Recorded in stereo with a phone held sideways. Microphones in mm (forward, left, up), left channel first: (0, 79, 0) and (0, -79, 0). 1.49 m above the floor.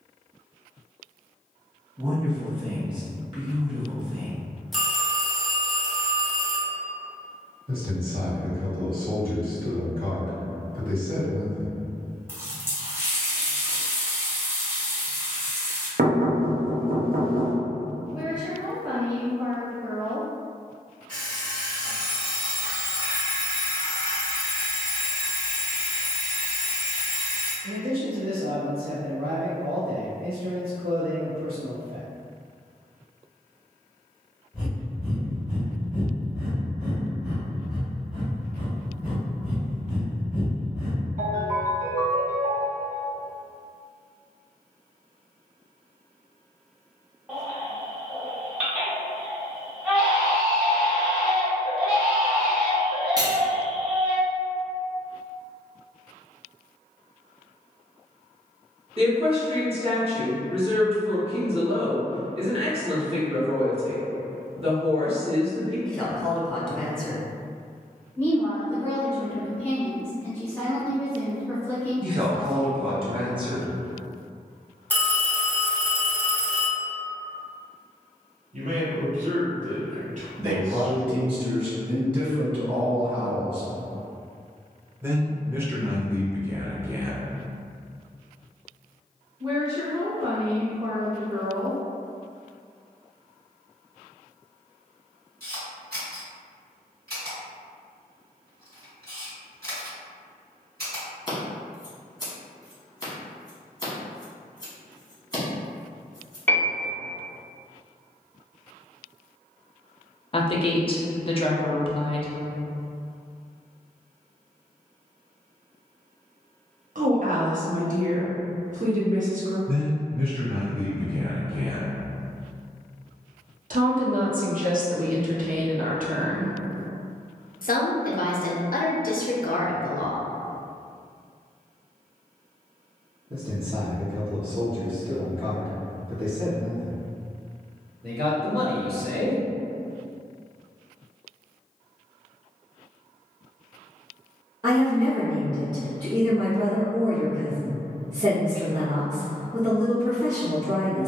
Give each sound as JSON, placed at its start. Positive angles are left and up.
{"t": 2.0, "sound": "a man speaking", "side_deg": -30, "distance_m": 1.4}
{"t": 4.7, "sound": "a phone ringing", "side_deg": 0, "distance_m": 0.6}
{"t": 7.7, "sound": "a man speaking", "side_deg": -75, "distance_m": 1.5}
{"t": 12.3, "sound": "a running tap", "side_deg": -15, "distance_m": 0.5}
{"t": 16.0, "sound": "knocking", "side_deg": -65, "distance_m": 0.5}
{"t": 18.1, "sound": "a woman speaking", "side_deg": -20, "distance_m": 1.2}
{"t": 21.1, "sound": "an alarm clock", "side_deg": -55, "distance_m": 1.5}
{"t": 27.6, "sound": "a man speaking", "side_deg": -70, "distance_m": 0.6}
{"t": 34.5, "sound": "breathing", "side_deg": -5, "distance_m": 1.0}
{"t": 41.2, "sound": "a ringtone", "side_deg": -55, "distance_m": 1.0}
{"t": 47.3, "sound": "a baby crying", "side_deg": -5, "distance_m": 1.1}
{"t": 53.2, "sound": "cutlery clinking", "side_deg": -25, "distance_m": 0.6}
{"t": 59.0, "sound": "a woman speaking", "side_deg": -40, "distance_m": 0.9}
{"t": 65.8, "sound": "a woman speaking", "side_deg": 5, "distance_m": 0.6}
{"t": 68.2, "sound": "a woman speaking", "side_deg": -20, "distance_m": 0.8}
{"t": 72.0, "sound": "a woman speaking", "side_deg": -35, "distance_m": 1.3}
{"t": 74.9, "sound": "a phone ringing", "side_deg": 10, "distance_m": 0.7}
{"t": 78.5, "sound": "a man speaking", "side_deg": -50, "distance_m": 0.8}
{"t": 80.4, "sound": "a man speaking", "side_deg": -30, "distance_m": 1.4}
{"t": 85.0, "sound": "a man speaking", "side_deg": -15, "distance_m": 0.6}
{"t": 89.4, "sound": "a woman speaking", "side_deg": -25, "distance_m": 0.8}
{"t": 95.4, "sound": "a camera shutter", "side_deg": -80, "distance_m": 1.6}
{"t": 101.3, "sound": "scissors", "side_deg": 25, "distance_m": 0.9}
{"t": 106.5, "sound": "a piano", "side_deg": 10, "distance_m": 0.7}
{"t": 110.3, "sound": "a woman speaking", "side_deg": 35, "distance_m": 0.5}
{"t": 117.0, "sound": "a woman speaking", "side_deg": -55, "distance_m": 0.7}
{"t": 119.7, "sound": "a man speaking", "side_deg": -85, "distance_m": 1.4}
{"t": 123.7, "sound": "a woman speaking", "side_deg": -60, "distance_m": 0.6}
{"t": 127.6, "sound": "a woman speaking", "side_deg": 65, "distance_m": 0.5}
{"t": 133.3, "sound": "a man speaking", "side_deg": -35, "distance_m": 0.7}
{"t": 138.0, "sound": "a man speaking", "side_deg": -75, "distance_m": 1.2}
{"t": 144.6, "sound": "a woman speaking", "side_deg": -25, "distance_m": 0.7}